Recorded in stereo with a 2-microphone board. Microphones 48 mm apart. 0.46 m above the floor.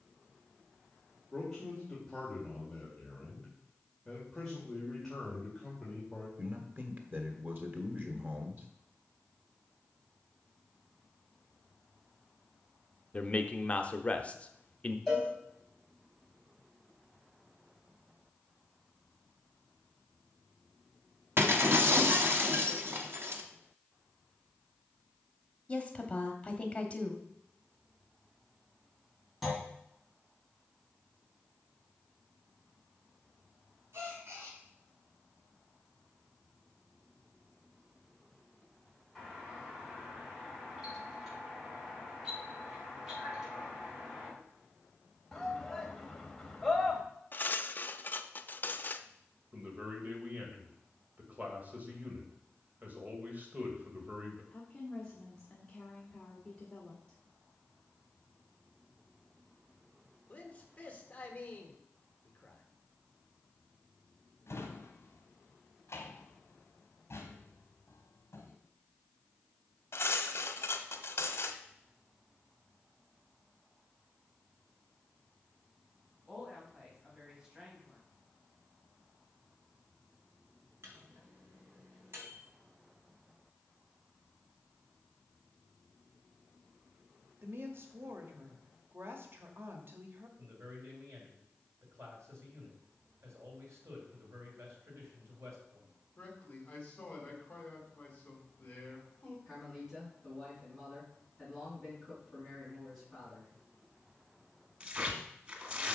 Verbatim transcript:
Rokesmith departed on that errand, and presently returned accompanied by... Do not think that it was a delusion, Holmes. They're making mass arrests. In... Yes, Papa, I think I do. From the very day we entered, the class as a unit has always stood for the very best. How can resonance and carrying power be developed? Lynn's fist, I mean, he cried. All our plays are very strange ones. The man swore at her, grasped her arm till he hurt. From the very day we entered, the class as a unit has always stood for the very best traditions of West Point. Directly I saw it, I cried out to myself, there. Oh. Carmelita, the wife and mother, had long been cook for Mary Moore's father.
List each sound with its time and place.
1.3 s a man speaking: 5° left (ahead or behind), 2 m
6.4 s a man speaking: 40° right (ahead or behind), 1.6 m
13.1 s a man speaking: 25° left (ahead or behind), 0.8 m
15.1 s a cowbell: 5° left (ahead or behind), 3.5 m
21.4 s breaking glass: 55° right (ahead or behind), 1.1 m
25.7 s a woman speaking: 15° left (ahead or behind), 0.9 m
29.4 s a clunk: centre (ahead or behind), 3 m
33.9 s a gasp: 60° right (ahead or behind), 3 m
39.1 s a doorbell: 10° right (ahead or behind), 5 m
45.3 s a shout: 10° left (ahead or behind), 1.7 m
47.3 s cutlery clinking: 40° left (ahead or behind), 0.5 m
49.5 s a man speaking: 35° right (ahead or behind), 2 m
54.5 s a woman speaking: 15° left (ahead or behind), 1.6 m
60.3 s a man speaking: 30° left (ahead or behind), 1.7 m
64.5 s a drawer: 65° left (ahead or behind), 1.4 m
69.9 s cutlery clinking: 60° left (ahead or behind), 0.9 m
76.3 s a woman speaking: 10° right (ahead or behind), 3 m
80.8 s a microwave: 60° right (ahead or behind), 3 m
87.4 s a woman speaking: 55° right (ahead or behind), 1.3 m
90.4 s a man speaking: 70° right (ahead or behind), 2.5 m
96.2 s a man speaking: 25° left (ahead or behind), 3 m
99.5 s a man speaking: 5° right (ahead or behind), 4 m
104.8 s tearing paper: 30° right (ahead or behind), 1.9 m